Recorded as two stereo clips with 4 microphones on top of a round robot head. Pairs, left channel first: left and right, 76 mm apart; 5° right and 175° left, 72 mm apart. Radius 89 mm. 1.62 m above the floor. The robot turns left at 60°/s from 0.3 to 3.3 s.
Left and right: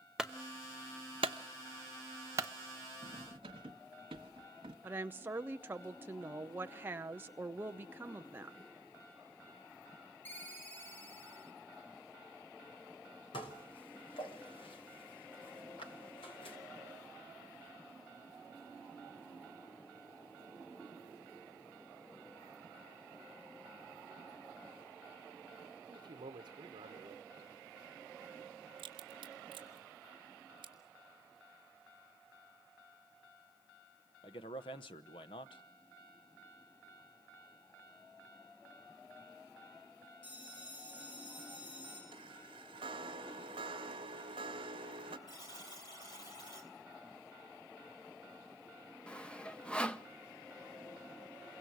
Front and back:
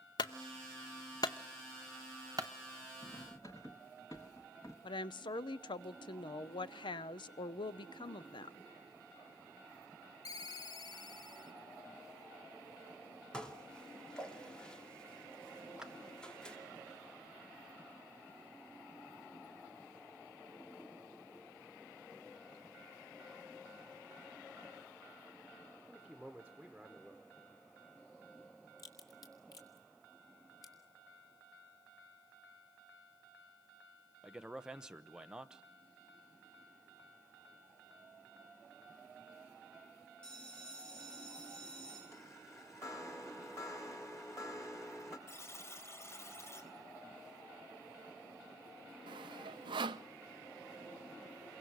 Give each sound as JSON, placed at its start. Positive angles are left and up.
{"t": 0.2, "sound": "a clunk", "azimuth_deg": -5, "distance_m": 0.6}
{"t": 3.0, "sound": "cutlery clinking", "azimuth_deg": -50, "distance_m": 1.1}
{"t": 4.8, "sound": "a woman speaking", "azimuth_deg": -20, "distance_m": 0.8}
{"t": 10.2, "sound": "a ringtone", "azimuth_deg": 20, "distance_m": 1.0}
{"t": 13.3, "sound": "dishes clattering", "azimuth_deg": 70, "distance_m": 2.5}
{"t": 15.8, "sound": "a clap", "azimuth_deg": 90, "distance_m": 2.5}
{"t": 25.9, "sound": "a man speaking", "azimuth_deg": -100, "distance_m": 1.1}
{"t": 28.8, "sound": "a crack", "azimuth_deg": -60, "distance_m": 2.0}
{"t": 34.2, "sound": "a man speaking", "azimuth_deg": 95, "distance_m": 0.9}
{"t": 40.2, "sound": "a bell", "azimuth_deg": 70, "distance_m": 9.0}
{"t": 42.1, "sound": "a chime", "azimuth_deg": -70, "distance_m": 2.0}
{"t": 45.3, "sound": "a buzzer", "azimuth_deg": 45, "distance_m": 3.0}
{"t": 49.1, "sound": "sawing", "azimuth_deg": 165, "distance_m": 0.6}